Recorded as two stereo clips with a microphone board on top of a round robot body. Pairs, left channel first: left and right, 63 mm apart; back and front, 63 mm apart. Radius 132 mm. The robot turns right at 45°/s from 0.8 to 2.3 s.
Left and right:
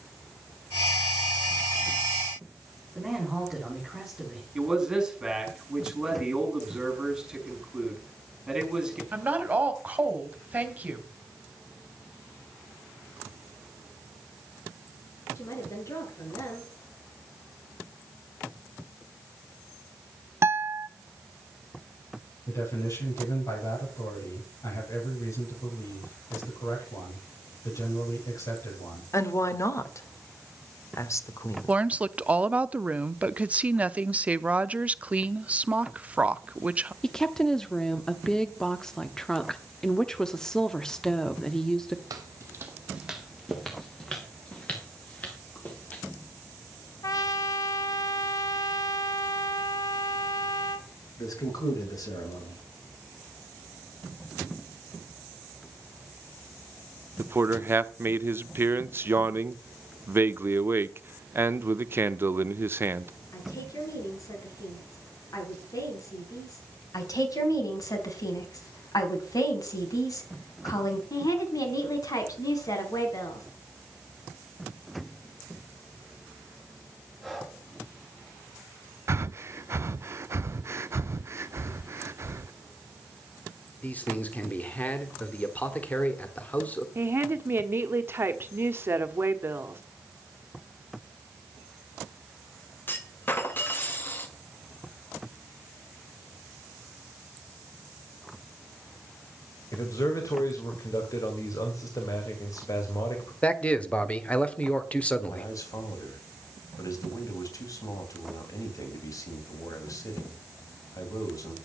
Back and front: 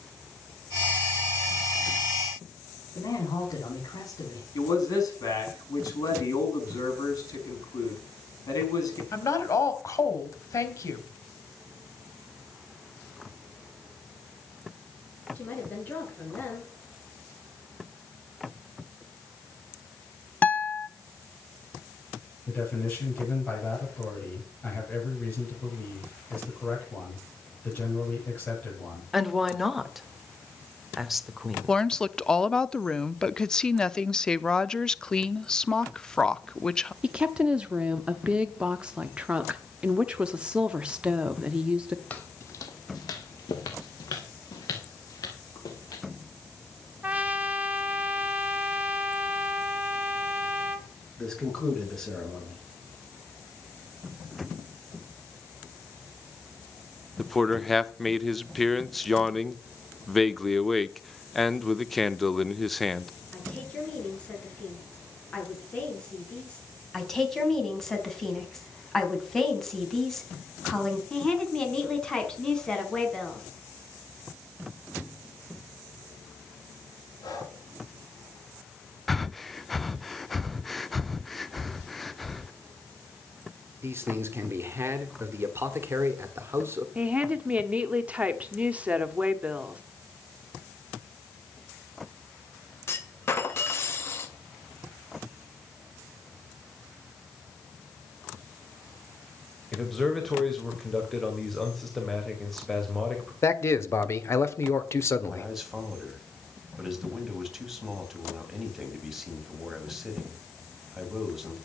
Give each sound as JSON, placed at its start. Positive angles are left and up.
{"t": 3.0, "sound": "a man speaking", "azimuth_deg": 180, "distance_m": 4.5}
{"t": 4.5, "sound": "a man speaking", "azimuth_deg": -170, "distance_m": 5.5}
{"t": 9.1, "sound": "a woman speaking", "azimuth_deg": -155, "distance_m": 3.0}
{"t": 15.3, "sound": "a woman speaking", "azimuth_deg": 120, "distance_m": 7.5}
{"t": 20.4, "sound": "a guitar", "azimuth_deg": -120, "distance_m": 0.7}
{"t": 22.5, "sound": "a man speaking", "azimuth_deg": 115, "distance_m": 9.5}
{"t": 29.1, "sound": "a woman speaking", "azimuth_deg": 85, "distance_m": 1.6}
{"t": 31.7, "sound": "a woman speaking", "azimuth_deg": -115, "distance_m": 0.8}
{"t": 37.0, "sound": "a woman speaking", "azimuth_deg": 30, "distance_m": 1.3}
{"t": 42.1, "sound": "footsteps", "azimuth_deg": -110, "distance_m": 1.4}
{"t": 47.0, "sound": "a trumpet", "azimuth_deg": 70, "distance_m": 1.0}
{"t": 51.2, "sound": "a man speaking", "azimuth_deg": 100, "distance_m": 5.5}
{"t": 57.2, "sound": "a man speaking", "azimuth_deg": -90, "distance_m": 0.9}
{"t": 63.3, "sound": "a woman speaking", "azimuth_deg": 110, "distance_m": 7.5}
{"t": 66.9, "sound": "a woman speaking", "azimuth_deg": 95, "distance_m": 4.0}
{"t": 71.1, "sound": "a woman speaking", "azimuth_deg": 105, "distance_m": 4.0}
{"t": 77.2, "sound": "breathing", "azimuth_deg": 175, "distance_m": 5.5}
{"t": 79.1, "sound": "breathing", "azimuth_deg": -90, "distance_m": 0.6}
{"t": 83.8, "sound": "a man speaking", "azimuth_deg": 35, "distance_m": 2.0}
{"t": 87.0, "sound": "a woman speaking", "azimuth_deg": -60, "distance_m": 1.5}
{"t": 92.9, "sound": "a clunk", "azimuth_deg": 140, "distance_m": 2.0}
{"t": 99.7, "sound": "a man speaking", "azimuth_deg": 95, "distance_m": 2.5}
{"t": 103.4, "sound": "a man speaking", "azimuth_deg": 155, "distance_m": 1.7}
{"t": 105.3, "sound": "a man speaking", "azimuth_deg": 85, "distance_m": 4.0}